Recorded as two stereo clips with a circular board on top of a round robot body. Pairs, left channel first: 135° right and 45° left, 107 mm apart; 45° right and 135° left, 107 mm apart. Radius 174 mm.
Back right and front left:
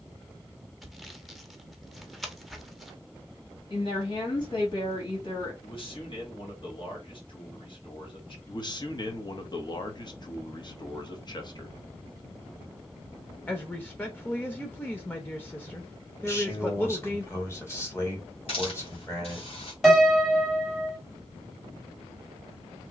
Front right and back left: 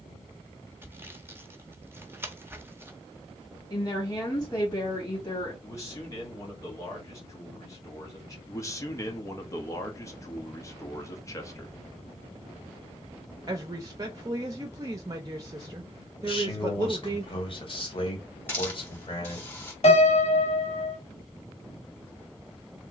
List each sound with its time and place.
0.8 s sawing: 135° left, 1.0 m
3.7 s a woman speaking: 100° right, 2.5 m
5.6 s a man speaking: 105° right, 2.5 m
8.5 s a man speaking: 100° right, 1.3 m
13.5 s a woman speaking: 160° left, 1.0 m
16.2 s a man speaking: 75° right, 2 m
18.5 s a hiss: 110° right, 2.5 m
19.8 s a piano: 45° right, 1.4 m